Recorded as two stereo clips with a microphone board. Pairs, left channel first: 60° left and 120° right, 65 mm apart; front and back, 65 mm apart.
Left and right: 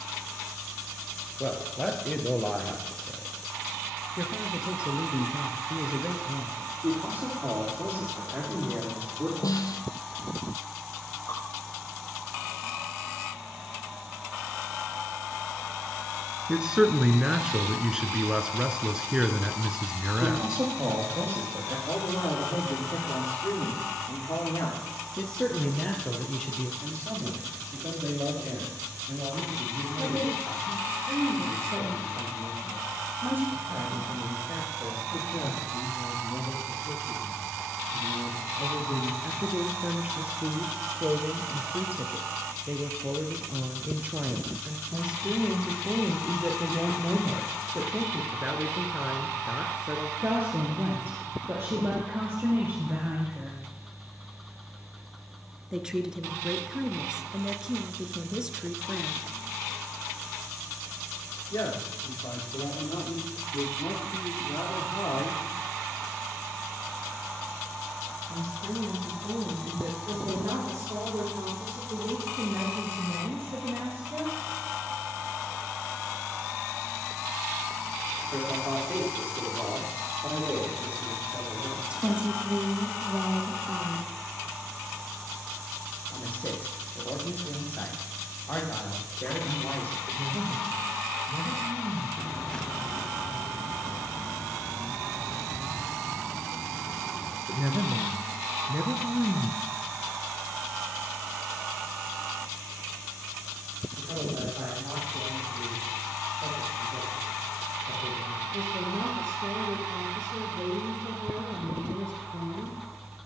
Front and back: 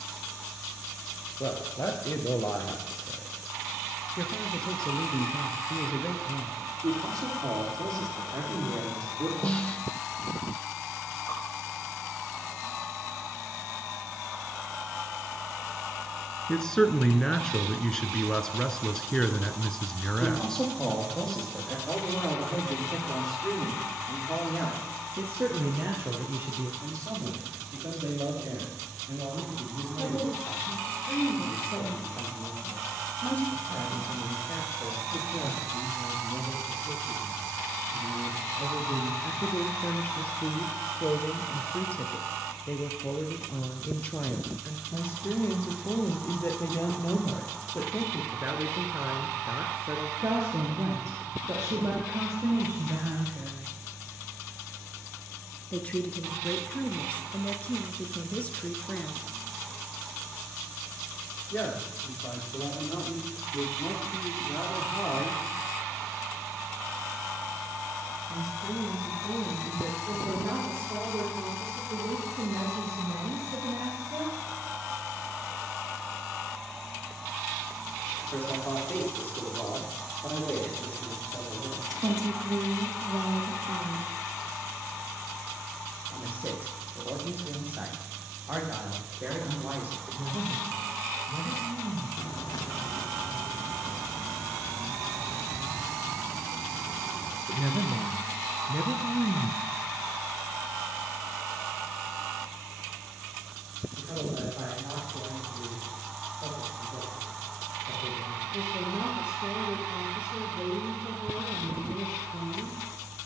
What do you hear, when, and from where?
1.4 s a man speaking: 20° right, 2 m
4.2 s a man speaking: 65° right, 1.6 m
6.8 s a man speaking: 175° right, 5.5 m
9.4 s a snare drum: 70° left, 1.0 m
11.3 s dripping: 35° left, 7 m
16.5 s a man speaking: 65° right, 1.2 m
20.2 s a man speaking: 80° right, 4.5 m
21.9 s a man speaking: 80° left, 7.5 m
25.2 s a man speaking: 135° left, 2 m
26.8 s a man speaking: 155° right, 5.5 m
30.0 s a woman speaking: 65° right, 5.5 m
35.1 s a man speaking: 110° left, 6 m
39.2 s a woman speaking: 60° right, 1.8 m
44.9 s a woman speaking: 45° right, 2.5 m
48.3 s a man speaking: straight behind, 1.3 m
50.2 s a woman speaking: 160° right, 3 m
55.7 s a woman speaking: 50° right, 1.5 m
61.5 s a man speaking: 60° left, 6.5 m
68.3 s a woman speaking: 95° right, 5.5 m
70.0 s a woman speaking: 140° right, 8.5 m
71.9 s a woman speaking: 160° right, 5 m
78.2 s a man speaking: 60° right, 6.5 m
81.9 s a woman speaking: 170° left, 5 m
86.1 s a man speaking: 120° left, 4 m
90.1 s a woman speaking: 135° right, 4 m
92.2 s footsteps: 30° right, 1.9 m; by 97.4 s 40° left, 7.5 m
97.5 s a woman speaking: 150° right, 1.6 m
103.9 s a man speaking: 145° right, 7 m
108.5 s a woman speaking: 115° right, 2 m